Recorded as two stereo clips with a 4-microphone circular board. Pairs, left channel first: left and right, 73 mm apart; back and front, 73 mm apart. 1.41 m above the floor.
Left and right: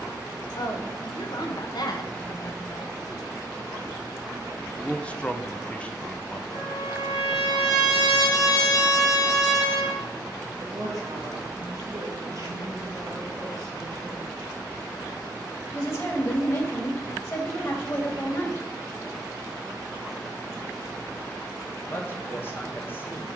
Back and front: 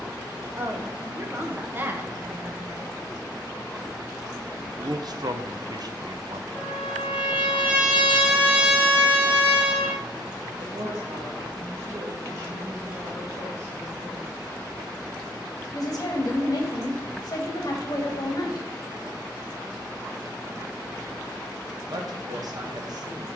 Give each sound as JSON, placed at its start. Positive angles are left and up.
{"t": 0.6, "sound": "a woman speaking", "azimuth_deg": 65, "distance_m": 1.0}
{"t": 4.8, "sound": "a man speaking", "azimuth_deg": 20, "distance_m": 0.6}
{"t": 6.5, "sound": "a trumpet", "azimuth_deg": 70, "distance_m": 2.0}
{"t": 10.6, "sound": "a woman speaking", "azimuth_deg": -45, "distance_m": 2.0}
{"t": 15.7, "sound": "a woman speaking", "azimuth_deg": 140, "distance_m": 1.7}
{"t": 21.9, "sound": "a woman speaking", "azimuth_deg": 30, "distance_m": 1.0}